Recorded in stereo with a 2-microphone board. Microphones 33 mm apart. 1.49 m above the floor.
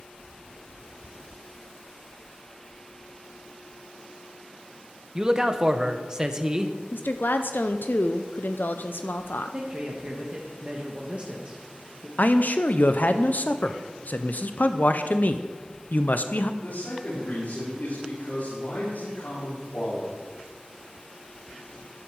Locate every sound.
5.2 s a man speaking: 20° right (ahead or behind), 0.8 m
6.9 s a woman speaking: 85° left, 0.6 m
9.5 s a man speaking: 35° right (ahead or behind), 1.3 m
12.2 s a man speaking: 60° left (ahead or behind), 0.6 m
16.6 s a man speaking: 70° left (ahead or behind), 4.5 m